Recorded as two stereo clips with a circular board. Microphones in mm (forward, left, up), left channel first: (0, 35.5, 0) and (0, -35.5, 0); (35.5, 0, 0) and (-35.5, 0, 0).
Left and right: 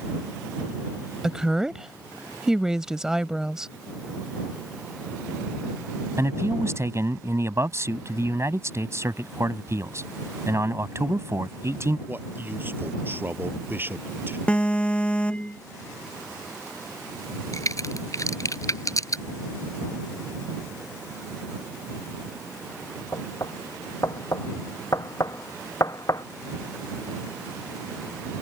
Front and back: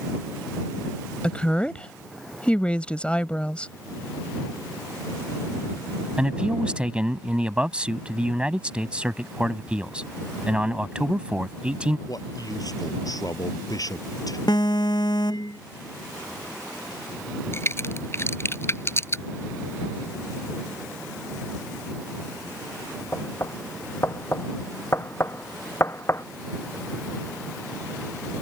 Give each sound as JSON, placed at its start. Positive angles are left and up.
{"t": 1.2, "sound": "a woman speaking", "azimuth_deg": -30}
{"t": 6.2, "sound": "a man speaking", "azimuth_deg": -110}
{"t": 12.1, "sound": "a man speaking", "azimuth_deg": -30}
{"t": 14.5, "sound": "an alarm", "azimuth_deg": 15}
{"t": 17.5, "sound": "a crack", "azimuth_deg": 55}
{"t": 23.1, "sound": "knocking", "azimuth_deg": 50}